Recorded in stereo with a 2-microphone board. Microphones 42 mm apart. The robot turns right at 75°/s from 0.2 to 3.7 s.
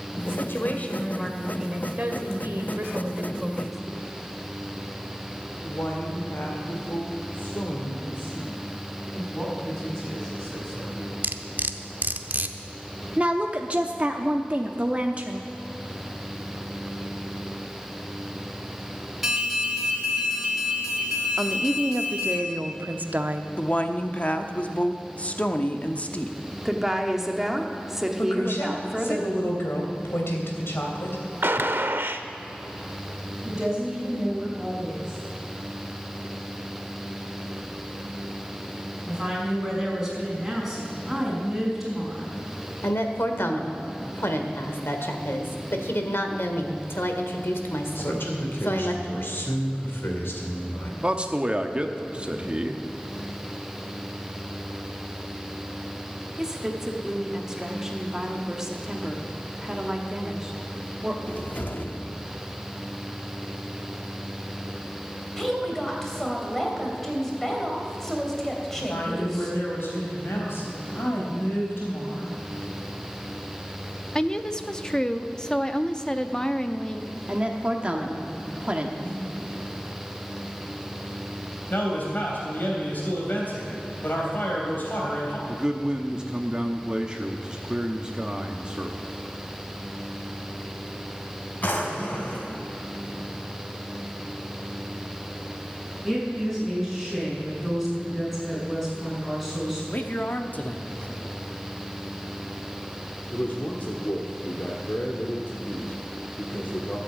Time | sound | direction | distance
0.3 | a woman speaking | 95° left | 1.9 m
5.6 | a woman speaking | 60° left (ahead or behind) | 1.6 m
9.3 | a man speaking | 15° left (ahead or behind) | 6 m
11.2 | cutlery clinking | 50° right (ahead or behind) | 0.7 m
13.2 | a woman speaking | 35° right (ahead or behind) | 0.7 m
19.2 | an alarm | 5° right (ahead or behind) | 3 m
21.4 | a woman speaking | 50° right (ahead or behind) | 0.8 m
23.6 | a woman speaking | 35° left (ahead or behind) | 0.9 m
26.6 | a woman speaking | 10° right (ahead or behind) | 1.3 m
28.2 | a woman speaking | 70° left (ahead or behind) | 3 m
31.4 | a gunshot | 65° right (ahead or behind) | 0.6 m
33.4 | a woman speaking | 5° right (ahead or behind) | 4 m
39.1 | a woman speaking | 5° right (ahead or behind) | 5 m
42.8 | a woman speaking | 70° left (ahead or behind) | 1.6 m
48.0 | a man speaking | 65° left (ahead or behind) | 2.5 m
51.0 | a man speaking | 30° right (ahead or behind) | 0.9 m
56.4 | a woman speaking | 15° right (ahead or behind) | 1.5 m
61.3 | a cupboard door | 50° left (ahead or behind) | 0.8 m
65.4 | a woman speaking | 10° left (ahead or behind) | 2.5 m
68.8 | a woman speaking | 70° left (ahead or behind) | 4 m
74.2 | a woman speaking | 15° left (ahead or behind) | 0.6 m
77.3 | a woman speaking | 30° right (ahead or behind) | 1.3 m
79.0 | a snare drum | 35° left (ahead or behind) | 4 m
81.7 | a man speaking | 45° left (ahead or behind) | 3.5 m
85.5 | a man speaking | 20° right (ahead or behind) | 0.8 m
91.6 | a drawer | 45° left (ahead or behind) | 3.5 m
96.0 | a woman speaking | 5° left (ahead or behind) | 6 m
99.9 | a man speaking | 40° left (ahead or behind) | 0.9 m
103.3 | a man speaking | 45° left (ahead or behind) | 1.2 m